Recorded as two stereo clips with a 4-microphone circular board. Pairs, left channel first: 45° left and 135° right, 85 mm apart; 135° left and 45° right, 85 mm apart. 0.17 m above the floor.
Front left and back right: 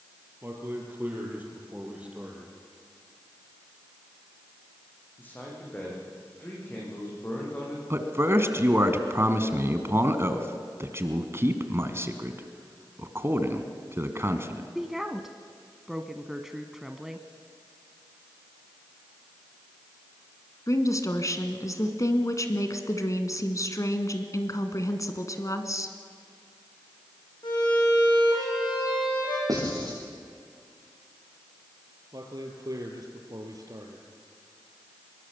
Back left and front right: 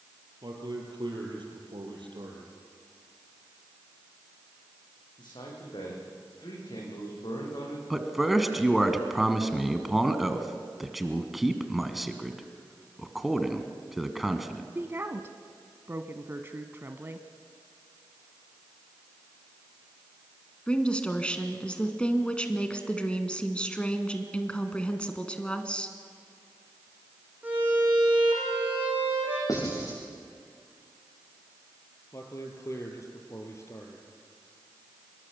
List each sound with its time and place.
0.4 s a man speaking: 75° right, 4.5 m; by 2.5 s 55° right, 6 m
5.2 s a man speaking: 110° left, 9 m
7.9 s a man speaking: 130° right, 1.7 m
14.8 s a woman speaking: 55° right, 1.1 m
20.7 s a woman speaking: 65° left, 1.8 m
27.4 s a violin: 25° left, 7.5 m
29.5 s writing: 175° right, 8 m
32.1 s a man speaking: 175° right, 3.5 m